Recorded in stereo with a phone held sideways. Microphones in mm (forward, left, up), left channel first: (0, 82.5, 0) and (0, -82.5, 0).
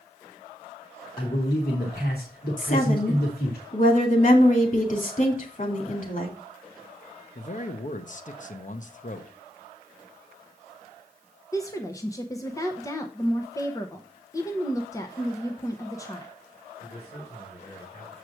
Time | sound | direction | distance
1.2 | a man speaking | 70° left (ahead or behind) | 2.5 m
2.6 | a woman speaking | 55° left (ahead or behind) | 2.5 m
7.3 | a man speaking | 50° left (ahead or behind) | 0.9 m
11.5 | a woman speaking | 20° left (ahead or behind) | 0.9 m
16.8 | a man speaking | 70° left (ahead or behind) | 4.5 m